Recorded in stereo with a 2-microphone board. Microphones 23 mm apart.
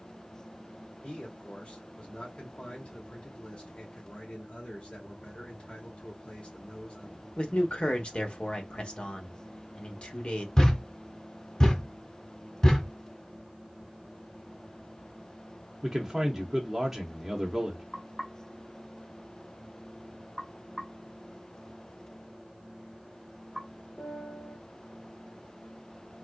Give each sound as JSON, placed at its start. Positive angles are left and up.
{"t": 1.0, "sound": "a man speaking", "side_deg": 45, "distance_m": 1.5}
{"t": 7.4, "sound": "a man speaking", "side_deg": 50, "distance_m": 1.1}
{"t": 10.6, "sound": "a thud", "side_deg": 30, "distance_m": 1.0}
{"t": 15.8, "sound": "a man speaking", "side_deg": -15, "distance_m": 0.8}
{"t": 17.9, "sound": "knocking", "side_deg": 5, "distance_m": 1.7}
{"t": 24.0, "sound": "a piano", "side_deg": 25, "distance_m": 1.9}